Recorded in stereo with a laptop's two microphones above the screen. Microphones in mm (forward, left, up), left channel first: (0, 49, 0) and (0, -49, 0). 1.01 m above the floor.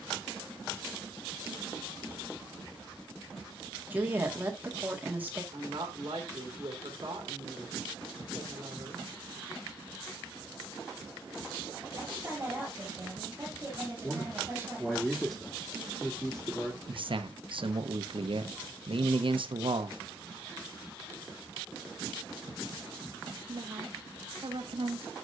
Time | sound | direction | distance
3.9 | a woman speaking | 20° right (ahead or behind) | 1.6 m
5.5 | a woman speaking | 40° right (ahead or behind) | 1.9 m
11.9 | a woman speaking | 25° right (ahead or behind) | 6.5 m
14.0 | a man speaking | 5° left (ahead or behind) | 2 m
16.9 | a man speaking | 65° right (ahead or behind) | 0.8 m
23.5 | a woman speaking | 70° right (ahead or behind) | 1.4 m